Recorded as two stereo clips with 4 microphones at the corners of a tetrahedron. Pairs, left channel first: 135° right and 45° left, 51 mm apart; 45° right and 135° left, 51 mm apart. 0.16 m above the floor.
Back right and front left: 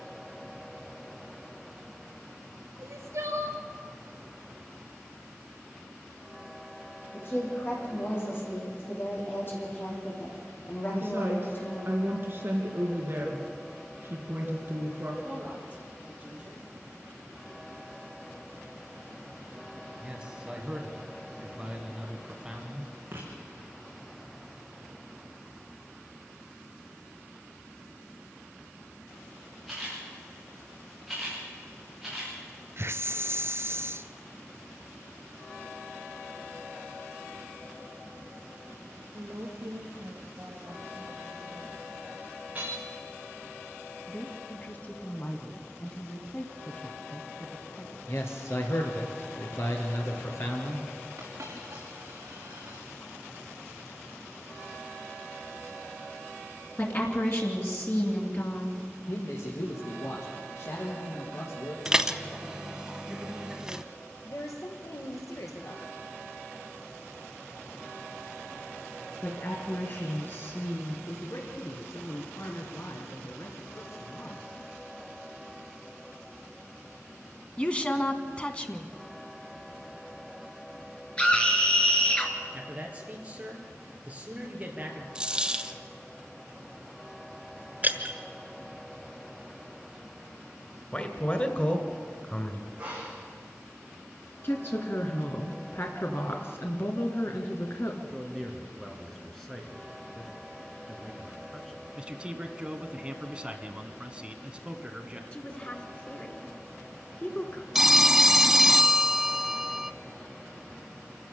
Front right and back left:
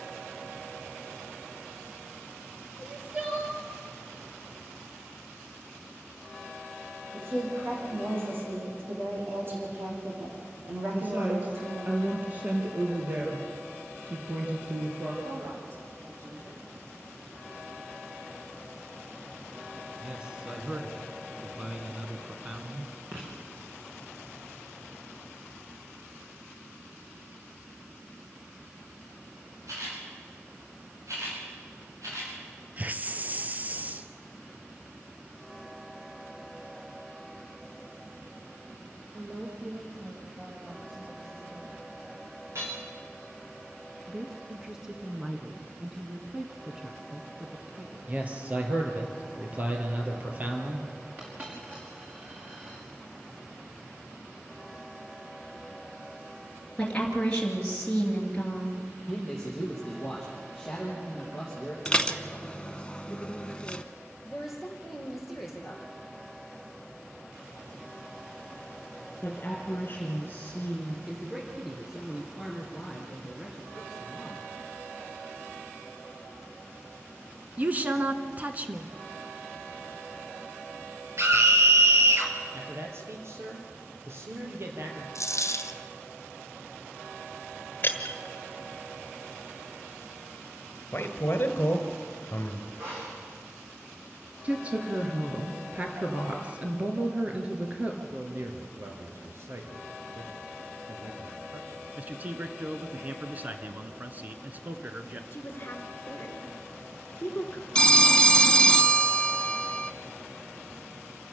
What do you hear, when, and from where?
2.8 s crying: 65° left, 2.0 m
7.1 s a woman speaking: straight behind, 7 m
10.9 s a woman speaking: 85° left, 3 m
15.2 s a woman speaking: 110° left, 5.5 m
20.0 s a man speaking: 90° left, 1.4 m
23.1 s writing: 95° left, 5.5 m
29.7 s a camera shutter: 135° left, 9.5 m
32.8 s a hiss: 80° left, 0.8 m
39.1 s a woman speaking: 80° left, 4 m
42.5 s hammering: 110° left, 7.5 m
44.1 s a woman speaking: 155° right, 1.2 m
48.1 s a man speaking: 165° right, 3 m
51.2 s a dropped coin: 75° left, 5.5 m
56.8 s a woman speaking: 110° right, 2.5 m
59.0 s a man speaking: 130° right, 4 m
61.9 s dishes clattering: 10° right, 0.9 m
64.2 s a woman speaking: 135° right, 4 m
69.2 s a woman speaking: 85° right, 3 m
71.1 s a man speaking: 145° right, 2.5 m
77.6 s a woman speaking: 170° left, 1.3 m
81.2 s a scream: 160° left, 2.5 m
82.5 s a man speaking: 110° left, 3.5 m
85.2 s a dropped coin: 30° right, 1.2 m
87.8 s breaking glass: 5° right, 1.4 m
90.9 s a man speaking: 75° right, 2 m
92.8 s breathing: 110° left, 8 m
94.4 s a woman speaking: 165° right, 1.9 m
98.0 s a man speaking: 140° left, 3 m
102.0 s a man speaking: 105° left, 1.3 m
105.3 s a woman speaking: 80° right, 2 m
107.8 s a phone ringing: 25° right, 0.7 m